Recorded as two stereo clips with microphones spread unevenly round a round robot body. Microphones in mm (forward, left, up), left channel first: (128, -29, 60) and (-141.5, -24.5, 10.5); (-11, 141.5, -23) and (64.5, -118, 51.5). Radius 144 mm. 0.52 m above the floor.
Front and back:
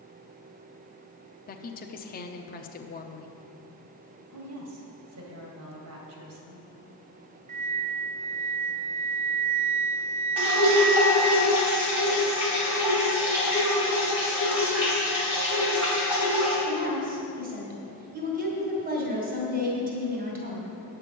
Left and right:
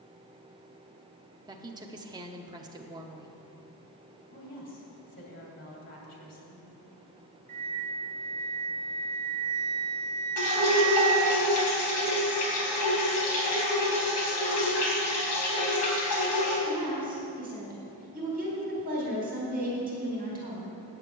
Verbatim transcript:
Becky took his hand and pressed it warmly. "Oh yes," said Arabella rapturously. "Perhaps," he said, "you will give me the pleasure some day taking our talk.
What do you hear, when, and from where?
1.5 s a woman speaking: 15° left, 0.8 m
4.3 s a woman speaking: 160° left, 2.5 m
7.5 s a flute: 140° right, 0.5 m
10.4 s dripping: 95° left, 3.5 m
16.7 s a woman speaking: 140° right, 2.5 m